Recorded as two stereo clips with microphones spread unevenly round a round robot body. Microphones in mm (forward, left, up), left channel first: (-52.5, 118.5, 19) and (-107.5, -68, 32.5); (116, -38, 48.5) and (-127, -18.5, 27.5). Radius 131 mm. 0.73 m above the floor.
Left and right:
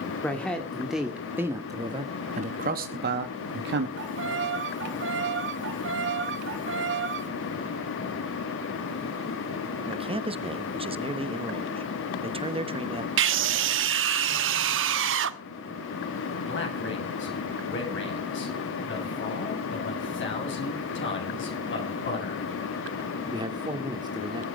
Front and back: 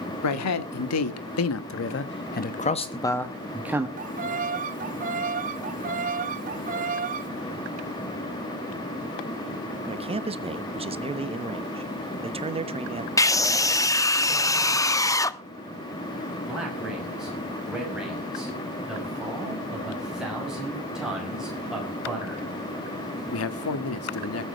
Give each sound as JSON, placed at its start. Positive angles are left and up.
{"t": 0.2, "sound": "a man speaking", "azimuth_deg": -10, "distance_m": 1.7}
{"t": 4.0, "sound": "a violin", "azimuth_deg": -125, "distance_m": 1.1}
{"t": 9.9, "sound": "a man speaking", "azimuth_deg": -150, "distance_m": 1.1}
{"t": 13.2, "sound": "a scream", "azimuth_deg": -85, "distance_m": 1.0}
{"t": 16.4, "sound": "a man speaking", "azimuth_deg": 90, "distance_m": 5.5}
{"t": 23.3, "sound": "a man speaking", "azimuth_deg": -30, "distance_m": 1.4}